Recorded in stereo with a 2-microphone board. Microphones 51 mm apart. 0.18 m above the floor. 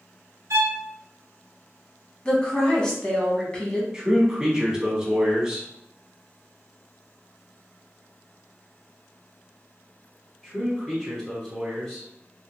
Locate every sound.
0.5 s a violin: 60° right (ahead or behind), 0.8 m
2.2 s a woman speaking: 20° left (ahead or behind), 1.1 m
3.9 s a man speaking: 10° right (ahead or behind), 1.1 m
10.4 s a man speaking: 10° left (ahead or behind), 1.4 m